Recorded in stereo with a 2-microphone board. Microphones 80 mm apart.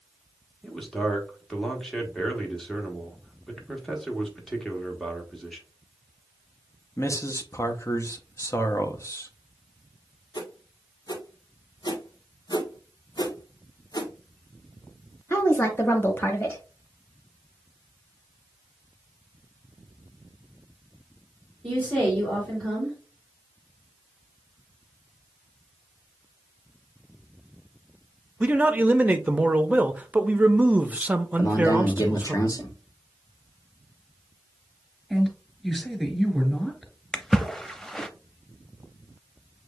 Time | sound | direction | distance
0.6 | a man speaking | 5° left (ahead or behind) | 1.4 m
7.0 | a man speaking | 40° left (ahead or behind) | 0.7 m
10.3 | a whoosh | 60° left (ahead or behind) | 1.2 m
15.3 | a woman speaking | 30° left (ahead or behind) | 0.7 m
21.6 | a woman speaking | 5° right (ahead or behind) | 3 m
28.4 | a man speaking | 20° right (ahead or behind) | 0.6 m
31.4 | a man speaking | 50° left (ahead or behind) | 1.1 m
35.1 | a woman speaking | 10° left (ahead or behind) | 1.7 m
37.1 | a splash | 10° left (ahead or behind) | 0.5 m